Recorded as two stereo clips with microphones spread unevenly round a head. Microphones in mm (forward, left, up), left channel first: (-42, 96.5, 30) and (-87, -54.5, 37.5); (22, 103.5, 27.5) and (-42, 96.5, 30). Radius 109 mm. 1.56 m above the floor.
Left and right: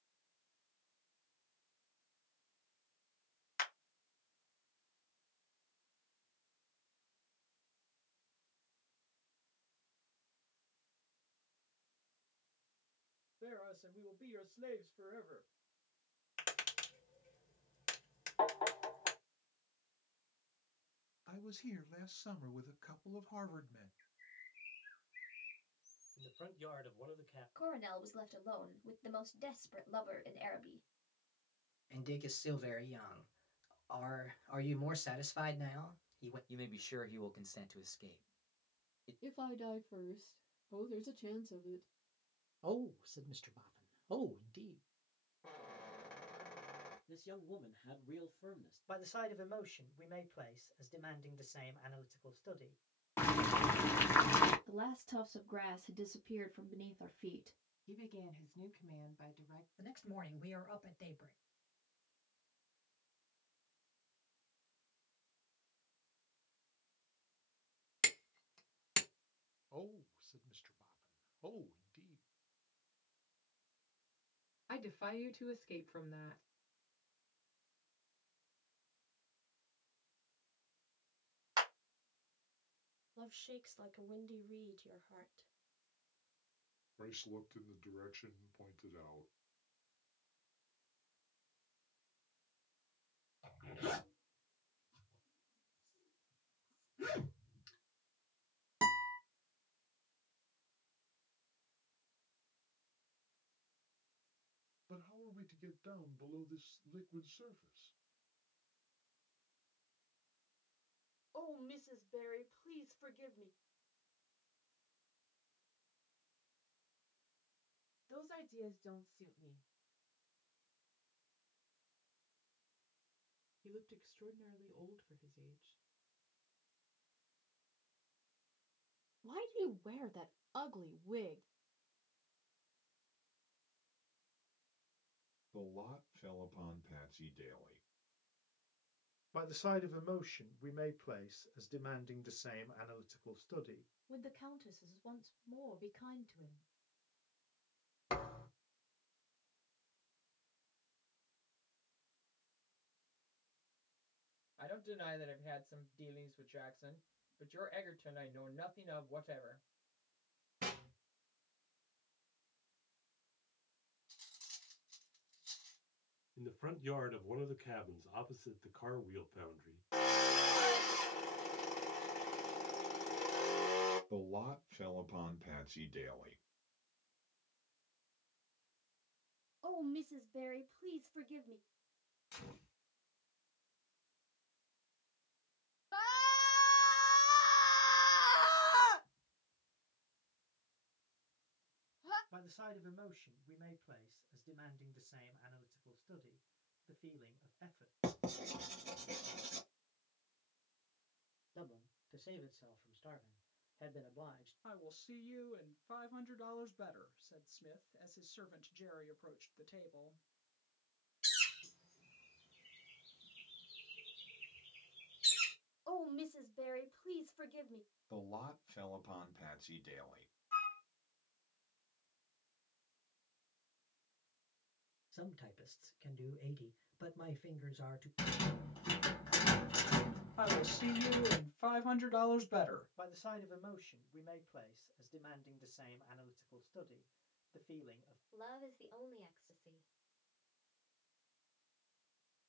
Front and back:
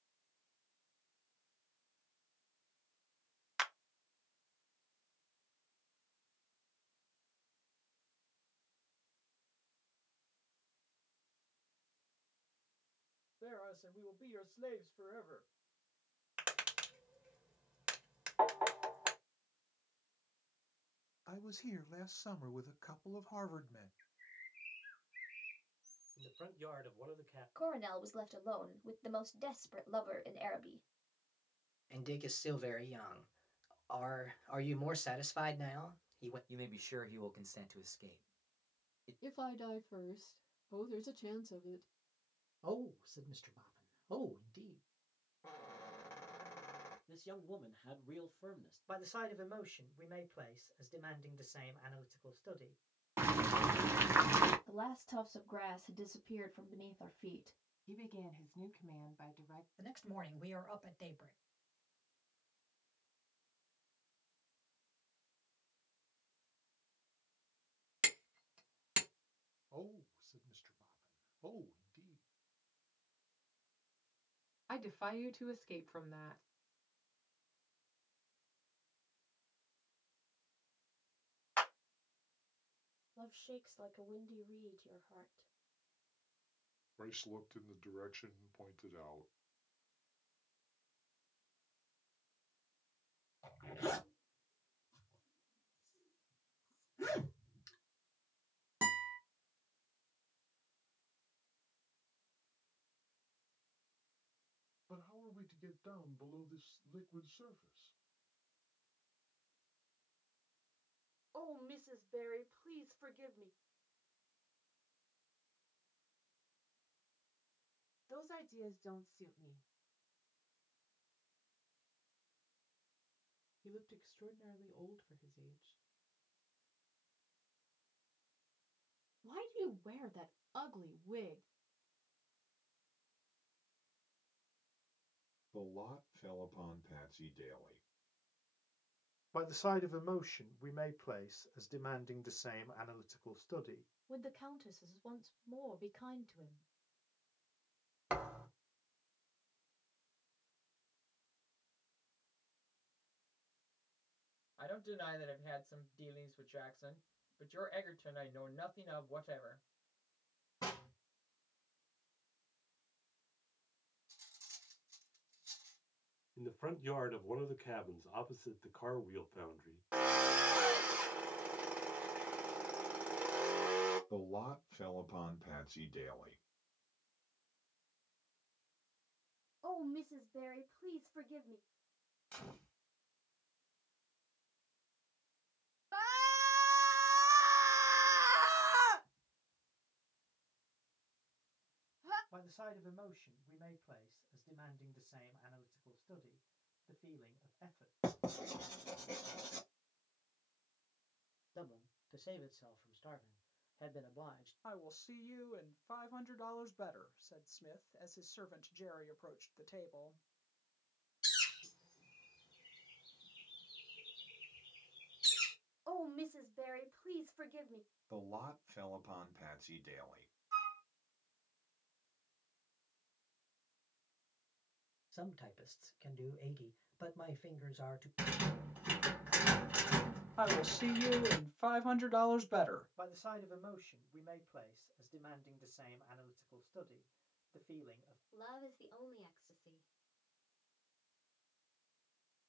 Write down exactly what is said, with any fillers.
Bear us, and we will be your slaves forever. I was here last summer with a couple of Harvard men. In the front yard of one of the cabins, Coronel was left alone with the most desperate lover in Araby. And Dick is still very young. Are are you more satisfied now? He went. You may be sure he will consent to escape. If I die first, oh, there's a chance of it. Oh, said Mister Boffin. Oh, indeed. This young woman had real firmness. By the side of emotion, we may place as demanding the same analytical study. The last tufts of grass had disappeared from beneath our feet. He began his new command by direct. The next morning, we are up at daybreak. Oh, said Mister Boffin. Oh, indeed. I defy you to escape from that. Love shakes like a windy reed your heart. Bryce looked in the direction pointed out. But how are we to get down below this liquid surface? Oh, Missus Barry, please forgive me. Those ideas don't suit me. He looked extraordinarily old for his age. Why do you wear that ugly wig? The lot fell upon Patsy Daly. By the side of emotion, we may place as demanding the same analytical study. Would the Countesses once more be kind to him? I don't deny that I've had some dealings with Jackson, but your Egerton I know nothing of whatever. In the front yard of one of the cabins opposite the car wheel foundry, the lot fell upon Patsy Daly. Oh, Missus Barry, please forgive me. By the side of emotion, we may place as demanding the same analytical study the feeling of effort. Dublin, to save itself from starving, had been obliged. I will see you in five hundred dollars better, said Smith, as his servant Jerry approached the table. Oh, Missus Barry, please forgive me. The lot fell upon Patsy Daly. Some typists can do eighty, but my fingers are too... I will see you in five hundred dollars better. By the side of emotion, we may place as demanding the same analytical study the feeling of... Love is the only ecstasy.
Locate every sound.
3.6 s a clap: 100° left, 0.6 m
13.4 s a man speaking: 55° right, 0.6 m
16.4 s tapping: 110° left, 1.2 m
18.4 s tapping: 130° left, 0.7 m
21.3 s a man speaking: 50° left, 0.6 m
24.0 s a bird: 85° left, 0.8 m
26.2 s a man speaking: 125° left, 1.2 m
27.6 s a woman speaking: 100° left, 1.3 m
31.9 s a man speaking: 80° left, 1.2 m
36.5 s a man speaking: 140° left, 0.9 m
39.2 s a woman speaking: 5° left, 0.6 m
42.6 s a man speaking: 160° right, 0.5 m
45.4 s a squeak: 10° right, 0.5 m
47.1 s a man speaking: 75° left, 0.8 m
48.9 s a man speaking: 115° left, 1.2 m
53.2 s boiling: 150° left, 0.5 m
54.7 s a woman speaking: 45° right, 0.7 m
57.9 s a woman speaking: 70° left, 1.5 m
59.8 s a man speaking: 95° left, 1.2 m
68.0 s hammering: 155° left, 0.8 m
69.7 s a man speaking: 175° left, 0.6 m
74.7 s a woman speaking: 90° left, 1.3 m
81.6 s a clap: 55° right, 0.7 m
83.2 s a woman speaking: 105° right, 0.7 m
87.0 s a man speaking: 85° left, 1.1 m
93.4 s a zipper: 45° left, 1.0 m
98.8 s a guitar: 160° right, 0.8 m
104.9 s a man speaking: 95° right, 0.7 m
111.3 s a woman speaking: 120° left, 1.2 m
118.1 s a woman speaking: 55° left, 0.8 m
123.6 s a woman speaking: 30° right, 1.0 m
129.2 s a woman speaking: 175° right, 0.5 m
135.5 s a man speaking: 5° right, 1.0 m
139.3 s a man speaking: 50° left, 0.8 m
144.1 s a woman speaking: 95° left, 1.2 m
148.1 s a thud: 120° left, 1.5 m
154.6 s a woman speaking: 20° left, 0.8 m
160.6 s knocking: 55° right, 0.6 m
164.1 s cutlery clinking: 155° left, 1.1 m
166.4 s a man speaking: 65° left, 1.4 m
169.9 s a drill: 115° left, 1.2 m
174.1 s a man speaking: 50° right, 0.5 m
179.6 s a woman speaking: 130° right, 0.6 m
182.3 s a gunshot: 75° left, 1.6 m
185.9 s a shout: 140° left, 0.5 m
192.3 s a man speaking: 100° right, 0.7 m
198.0 s writing: 65° right, 0.7 m
201.6 s a man speaking: 5° left, 0.8 m
204.6 s a woman speaking: 45° left, 0.6 m
211.2 s a bird: 15° right, 0.9 m
215.9 s a woman speaking: 130° left, 1.1 m
218.1 s a man speaking: 135° left, 1.1 m
220.5 s a flute: 150° left, 0.7 m
225.1 s a man speaking: 80° left, 1.4 m
228.2 s a rattle: 125° left, 1.8 m
230.4 s a woman speaking: 105° left, 1.3 m
233.0 s a man speaking: 135° left, 1.1 m
238.3 s a woman speaking: 15° right, 0.9 m